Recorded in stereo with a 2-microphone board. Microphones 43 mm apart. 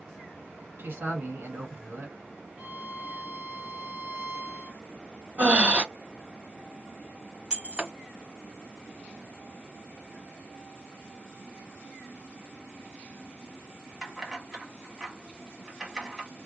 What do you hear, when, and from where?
0.8 s a man speaking: 55° right (ahead or behind), 1.5 m
2.6 s a violin: 50° right (ahead or behind), 1.5 m
5.4 s breathing: 30° right (ahead or behind), 0.7 m
7.5 s breaking glass: 20° right (ahead or behind), 1.1 m
14.0 s keys jangling: 15° right (ahead or behind), 1.0 m